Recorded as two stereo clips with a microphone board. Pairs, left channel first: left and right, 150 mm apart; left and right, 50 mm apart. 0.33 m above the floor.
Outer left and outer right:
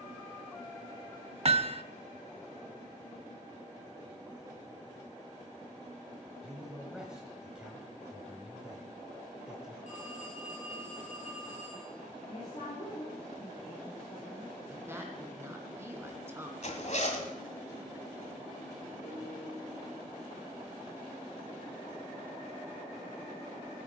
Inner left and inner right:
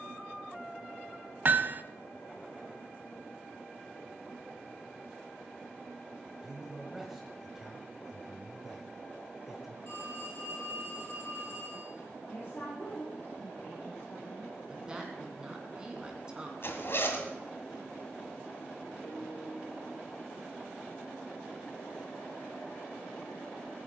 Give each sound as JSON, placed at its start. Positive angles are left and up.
{"t": 1.4, "sound": "hammering", "side_deg": -45, "distance_m": 0.6}
{"t": 6.4, "sound": "a man speaking", "side_deg": -5, "distance_m": 1.8}
{"t": 9.9, "sound": "a phone ringing", "side_deg": 55, "distance_m": 6.5}
{"t": 12.3, "sound": "a woman speaking", "side_deg": 45, "distance_m": 7.0}
{"t": 14.7, "sound": "a woman speaking", "side_deg": -20, "distance_m": 3.0}
{"t": 16.6, "sound": "a zipper", "side_deg": 55, "distance_m": 1.8}
{"t": 19.0, "sound": "a piano", "side_deg": 60, "distance_m": 8.5}